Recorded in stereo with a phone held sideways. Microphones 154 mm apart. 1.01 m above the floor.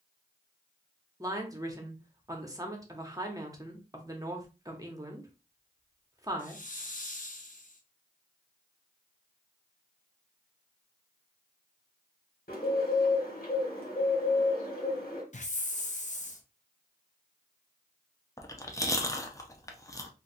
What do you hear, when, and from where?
1.2 s a woman speaking: 20° right (ahead or behind), 0.8 m
6.4 s a hiss: 55° left (ahead or behind), 0.7 m
12.5 s a bird: 70° left (ahead or behind), 1.4 m
15.3 s a hiss: 50° left (ahead or behind), 0.5 m
18.4 s chewing: 20° left (ahead or behind), 0.6 m